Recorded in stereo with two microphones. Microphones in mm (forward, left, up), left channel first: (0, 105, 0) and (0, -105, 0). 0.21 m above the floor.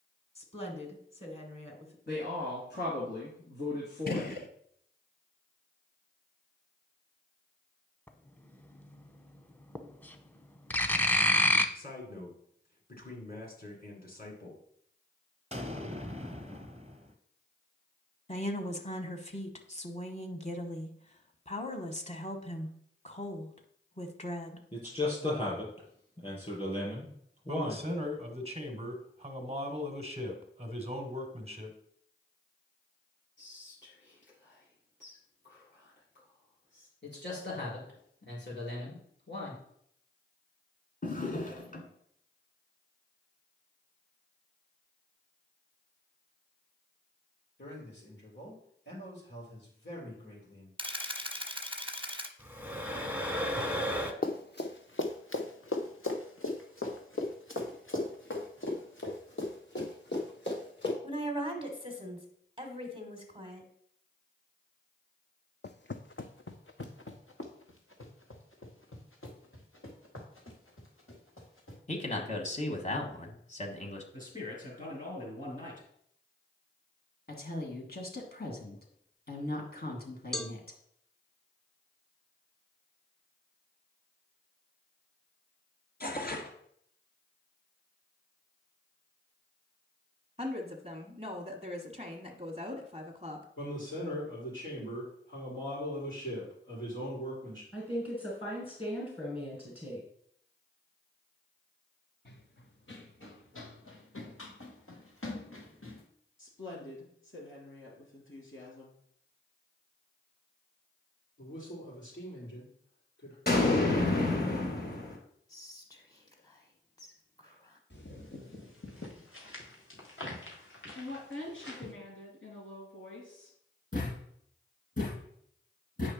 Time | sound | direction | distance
0.3 | a woman speaking | 30° left (ahead or behind) | 1.9 m
2.1 | a man speaking | 55° left (ahead or behind) | 2 m
4.1 | a gunshot | 50° left (ahead or behind) | 0.8 m
8.1 | writing | 10° left (ahead or behind) | 0.6 m
11.8 | a man speaking | 45° left (ahead or behind) | 2.5 m
15.5 | an explosion | 30° right (ahead or behind) | 0.9 m
18.3 | a woman speaking | 35° left (ahead or behind) | 1.1 m
24.7 | a man speaking | 30° left (ahead or behind) | 5 m
27.5 | a man speaking | 30° right (ahead or behind) | 1.2 m
33.4 | whispering | 60° left (ahead or behind) | 5 m
37.0 | a man speaking | 60° left (ahead or behind) | 4.5 m
41.0 | a drawer | 40° left (ahead or behind) | 1.3 m
47.6 | a man speaking | 60° left (ahead or behind) | 4.5 m
50.8 | a camera shutter | 25° right (ahead or behind) | 0.9 m
52.4 | breathing | 10° right (ahead or behind) | 1.0 m
54.2 | running footsteps | 45° left (ahead or behind) | 1.1 m
61.0 | a woman speaking | 25° right (ahead or behind) | 1.2 m
65.6 | footsteps | 55° left (ahead or behind) | 0.6 m
71.9 | a man speaking | 35° left (ahead or behind) | 1.3 m
74.1 | a man speaking | 40° left (ahead or behind) | 3 m
77.3 | a woman speaking | 50° left (ahead or behind) | 1.9 m
80.3 | a cowbell | centre (ahead or behind) | 0.7 m
86.0 | tearing paper | 50° left (ahead or behind) | 1.4 m
90.4 | a woman speaking | 30° right (ahead or behind) | 1.1 m
93.6 | a man speaking | 65° left (ahead or behind) | 5 m
97.7 | a woman speaking | 25° left (ahead or behind) | 1.9 m
102.2 | running footsteps | 55° left (ahead or behind) | 1.8 m
106.4 | a woman speaking | 70° left (ahead or behind) | 3.5 m
111.4 | a man speaking | 60° left (ahead or behind) | 4.5 m
113.5 | an explosion | 45° left (ahead or behind) | 3 m
115.5 | whispering | 20° left (ahead or behind) | 1.1 m
117.9 | footsteps | 60° left (ahead or behind) | 2.5 m
121.0 | a woman speaking | 70° left (ahead or behind) | 4.5 m
123.9 | a thud | 45° left (ahead or behind) | 4 m